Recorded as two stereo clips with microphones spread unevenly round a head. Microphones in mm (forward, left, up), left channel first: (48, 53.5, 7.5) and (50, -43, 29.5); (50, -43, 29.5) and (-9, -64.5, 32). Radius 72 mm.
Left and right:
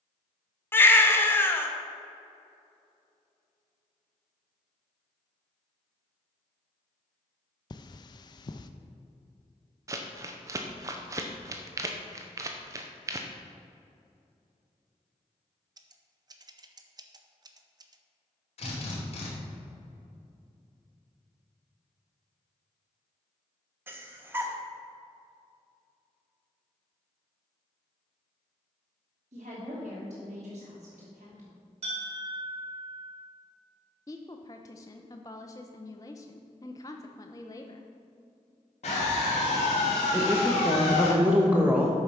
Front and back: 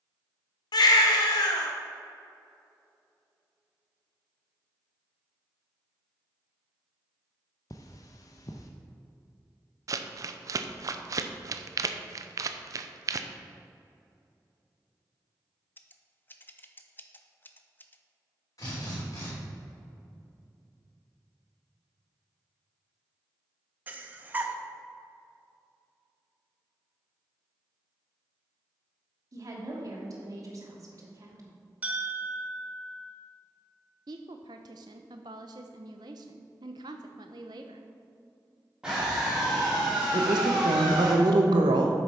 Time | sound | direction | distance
0.7 | a baby crying | 20° left | 1.2 m
7.7 | cutlery clinking | 50° left | 0.5 m
9.9 | crumpling | 155° right | 0.6 m
15.8 | scissors | 35° right | 0.8 m
18.6 | a drill | 80° left | 3 m
23.9 | breathing | 120° right | 0.7 m
29.3 | a woman speaking | 130° right | 2.5 m
31.8 | a bell | 95° right | 1.9 m
34.1 | a woman speaking | 160° left | 0.6 m
38.8 | a scream | 115° left | 3 m
40.1 | a woman speaking | 170° right | 1.1 m